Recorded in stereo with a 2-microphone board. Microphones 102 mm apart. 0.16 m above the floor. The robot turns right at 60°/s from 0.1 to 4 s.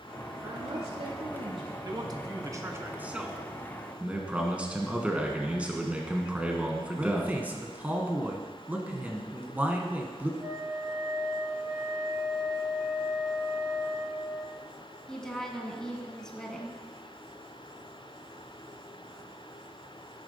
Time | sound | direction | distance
0.4 | a woman speaking | 140° right | 4.5 m
1.8 | a man speaking | 95° right | 1.3 m
4.0 | a man speaking | 15° right (ahead or behind) | 1.7 m
7.0 | a man speaking | 15° right (ahead or behind) | 1.5 m
10.4 | a flute | 25° right (ahead or behind) | 2.5 m
15.1 | a woman speaking | 5° left (ahead or behind) | 1.7 m